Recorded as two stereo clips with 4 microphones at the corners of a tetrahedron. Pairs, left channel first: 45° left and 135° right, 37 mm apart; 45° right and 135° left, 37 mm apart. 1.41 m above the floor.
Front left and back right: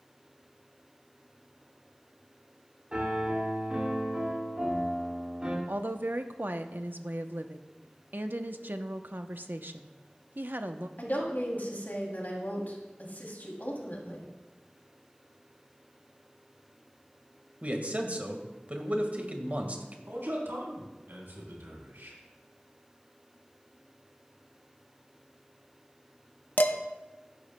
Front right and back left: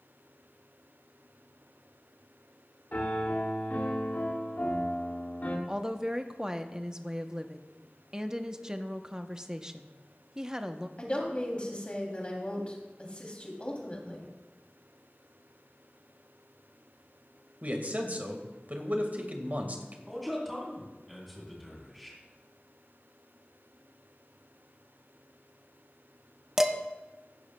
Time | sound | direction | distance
2.9 | a piano | 75° right | 2.0 m
5.7 | a woman speaking | 150° right | 0.7 m
11.0 | a woman speaking | 15° left | 3 m
17.6 | a man speaking | straight behind | 1.6 m
20.1 | a man speaking | 135° right | 3.5 m
26.6 | dishes clattering | 60° left | 0.7 m